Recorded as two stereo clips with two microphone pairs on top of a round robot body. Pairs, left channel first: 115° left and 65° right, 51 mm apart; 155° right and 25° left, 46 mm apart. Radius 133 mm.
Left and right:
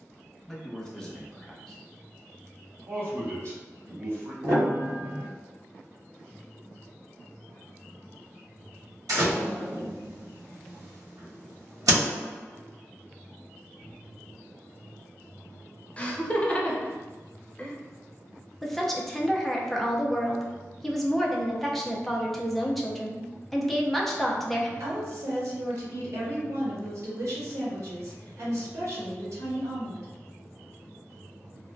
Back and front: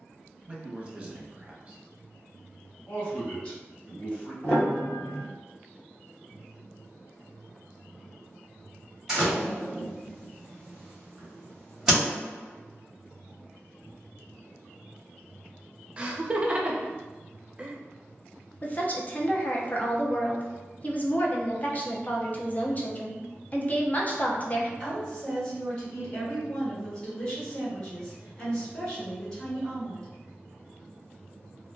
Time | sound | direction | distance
0.5 | a man speaking | 45° left | 1.0 m
2.9 | a man speaking | 80° right | 1.6 m
4.4 | a piano | 90° right | 1.2 m
9.1 | a door slam | 55° right | 1.1 m
16.0 | laughter | 65° left | 0.7 m
18.6 | a woman speaking | 165° right | 0.7 m
24.8 | a woman speaking | 85° right | 1.3 m